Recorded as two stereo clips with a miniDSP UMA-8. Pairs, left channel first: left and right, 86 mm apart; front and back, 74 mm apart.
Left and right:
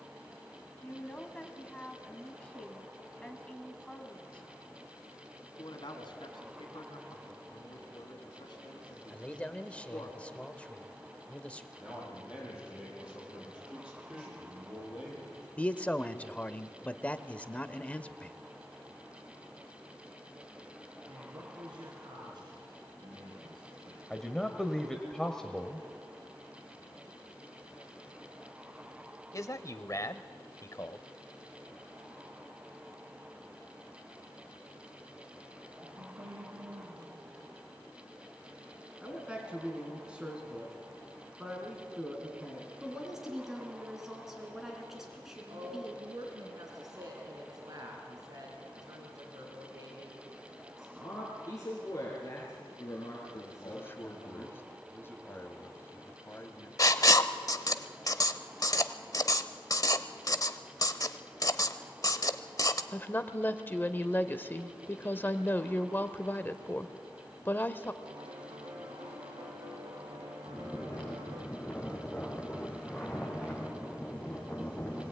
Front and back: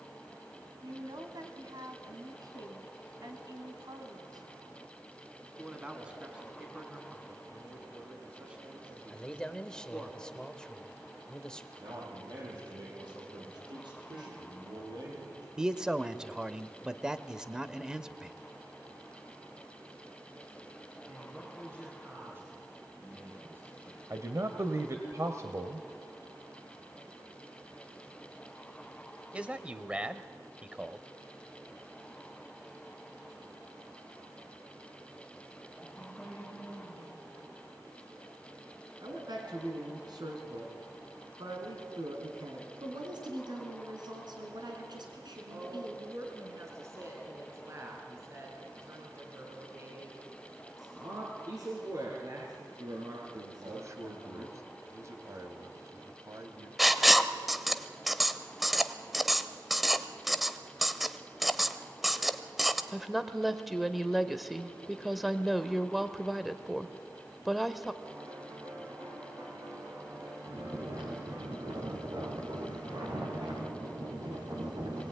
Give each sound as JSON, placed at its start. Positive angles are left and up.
{"t": 0.8, "sound": "a woman speaking", "azimuth_deg": 165, "distance_m": 3.0}
{"t": 5.6, "sound": "a man speaking", "azimuth_deg": 105, "distance_m": 4.0}
{"t": 9.1, "sound": "a man speaking", "azimuth_deg": 55, "distance_m": 1.2}
{"t": 11.8, "sound": "a man speaking", "azimuth_deg": -170, "distance_m": 10.0}
{"t": 15.6, "sound": "a man speaking", "azimuth_deg": 120, "distance_m": 0.8}
{"t": 21.1, "sound": "a man speaking", "azimuth_deg": -120, "distance_m": 5.0}
{"t": 24.1, "sound": "a man speaking", "azimuth_deg": 170, "distance_m": 1.3}
{"t": 29.3, "sound": "a man speaking", "azimuth_deg": 115, "distance_m": 1.1}
{"t": 35.8, "sound": "a woman speaking", "azimuth_deg": -115, "distance_m": 8.5}
{"t": 39.0, "sound": "a man speaking", "azimuth_deg": -170, "distance_m": 3.5}
{"t": 42.8, "sound": "a woman speaking", "azimuth_deg": -175, "distance_m": 4.5}
{"t": 45.5, "sound": "a woman speaking", "azimuth_deg": -130, "distance_m": 3.5}
{"t": 50.8, "sound": "a man speaking", "azimuth_deg": 140, "distance_m": 4.5}
{"t": 53.6, "sound": "a man speaking", "azimuth_deg": 145, "distance_m": 2.5}
{"t": 56.8, "sound": "writing", "azimuth_deg": 90, "distance_m": 0.9}
{"t": 62.9, "sound": "a woman speaking", "azimuth_deg": 95, "distance_m": 1.0}
{"t": 68.0, "sound": "a piano", "azimuth_deg": -130, "distance_m": 4.5}
{"t": 70.5, "sound": "snoring", "azimuth_deg": 165, "distance_m": 5.5}